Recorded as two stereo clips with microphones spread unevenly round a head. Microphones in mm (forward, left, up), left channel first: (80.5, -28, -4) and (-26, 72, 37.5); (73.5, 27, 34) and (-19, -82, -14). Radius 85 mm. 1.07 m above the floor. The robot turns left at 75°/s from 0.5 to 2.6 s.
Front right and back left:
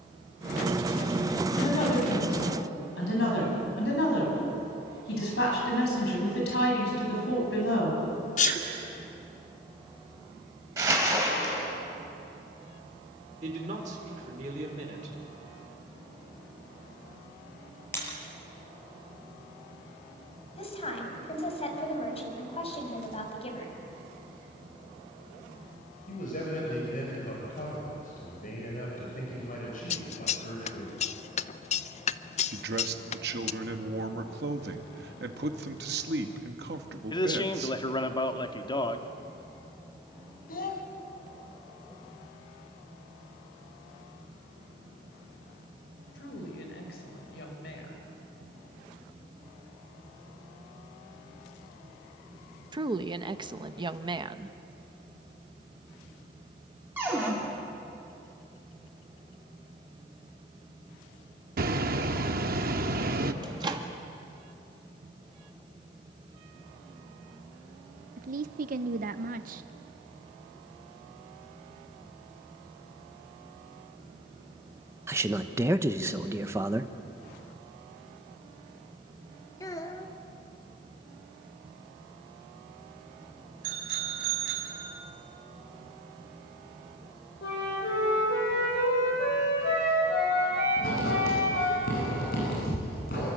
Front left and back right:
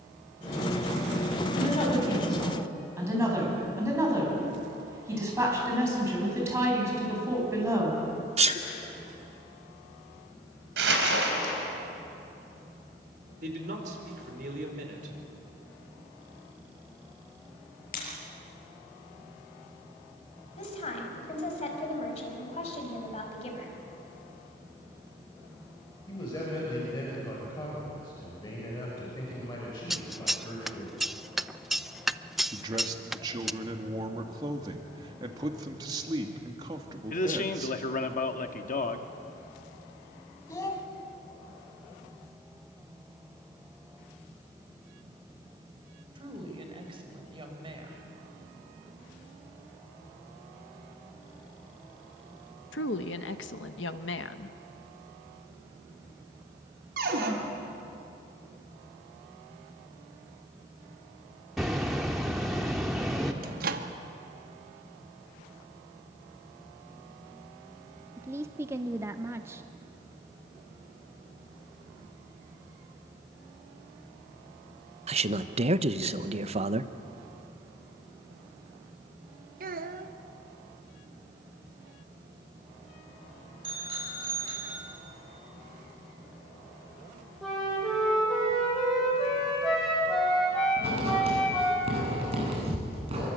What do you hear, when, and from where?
1.6 s a woman speaking: 20° left, 9.5 m; by 8.0 s 60° right, 9.5 m
8.4 s a sneeze: 90° right, 2.5 m
10.8 s crumpling: 155° right, 4 m
13.4 s a man speaking: 170° right, 4.5 m
17.9 s breaking glass: 30° left, 8.5 m
20.6 s a woman speaking: 10° left, 5.5 m
26.1 s a man speaking: 10° right, 6 m
29.9 s scissors: 55° right, 0.6 m
32.5 s a man speaking: 170° left, 2 m
37.1 s a man speaking: 20° left, 1.9 m
40.5 s a child speaking: 15° right, 4.5 m
46.1 s a woman speaking: 75° right, 4.5 m
52.7 s a woman speaking: 75° left, 1.2 m
57.0 s a cupboard door: 140° right, 3.5 m
61.6 s a bird: 135° left, 1.2 m
63.4 s a microwave: 155° right, 1.5 m
68.2 s a woman speaking: 175° left, 0.7 m
75.1 s a man speaking: 140° right, 1.0 m
79.6 s a child speaking: 115° right, 1.7 m
83.6 s a bicycle bell: 165° left, 5.5 m
87.4 s a flute: 35° right, 9 m
90.8 s writing: 80° right, 10 m